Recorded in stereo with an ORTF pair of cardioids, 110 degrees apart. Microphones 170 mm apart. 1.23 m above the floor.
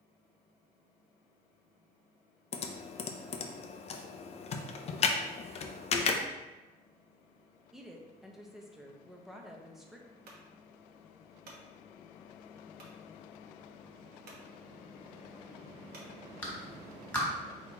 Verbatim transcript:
Edith and her sister were brought up in strict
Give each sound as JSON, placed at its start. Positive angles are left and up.
{"t": 2.5, "sound": "typing on a keyboard", "azimuth_deg": 40, "distance_m": 0.6}
{"t": 7.7, "sound": "a woman speaking", "azimuth_deg": 0, "distance_m": 0.8}
{"t": 10.3, "sound": "a clunk", "azimuth_deg": -65, "distance_m": 1.2}
{"t": 16.4, "sound": "a clap", "azimuth_deg": 10, "distance_m": 1.9}